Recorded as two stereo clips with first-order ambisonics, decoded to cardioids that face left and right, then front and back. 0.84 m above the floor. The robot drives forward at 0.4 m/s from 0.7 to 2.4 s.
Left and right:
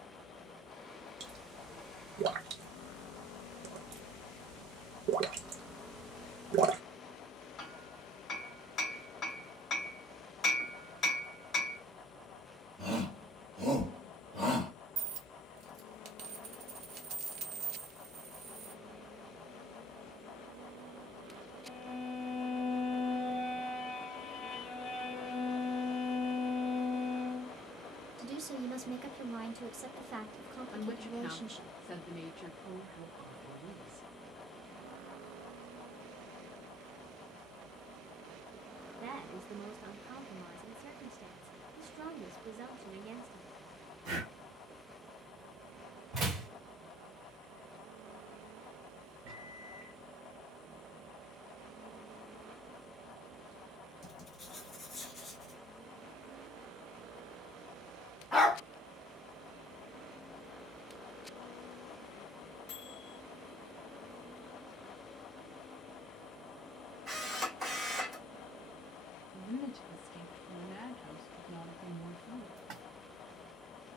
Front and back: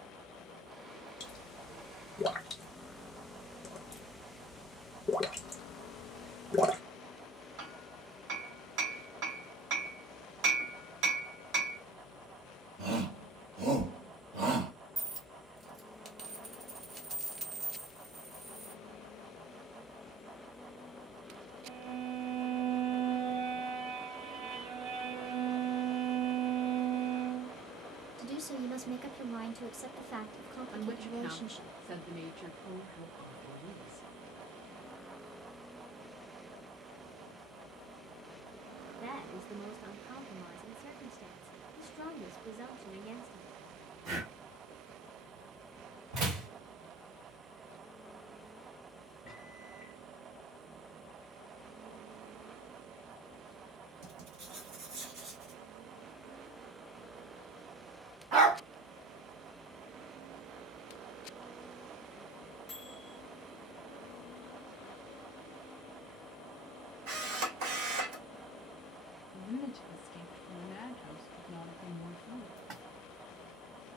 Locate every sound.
1.2 s a pop: 40° right, 0.8 m; by 6.8 s 80° right, 0.6 m
7.6 s hammering: 155° left, 1.4 m
12.8 s a shout: straight behind, 1.5 m
15.0 s a dropped coin: 115° right, 0.6 m
21.6 s a violin: 150° left, 0.8 m
28.2 s a woman speaking: 110° right, 0.6 m
30.7 s a woman speaking: 165° left, 0.6 m
32.6 s a woman speaking: 115° right, 0.8 m
39.0 s a woman speaking: 110° right, 0.5 m
44.0 s breathing: 130° right, 1.5 m
46.1 s a door slam: 145° right, 1.6 m
49.2 s a microwave: 90° right, 1.0 m
54.0 s writing: 160° left, 1.5 m
58.3 s a dog barking: 175° left, 1.1 m
62.7 s a microwave: 85° left, 0.8 m
67.1 s a camera shutter: 175° right, 1.3 m
69.3 s a woman speaking: 5° left, 0.7 m
72.6 s a splash: 120° right, 1.4 m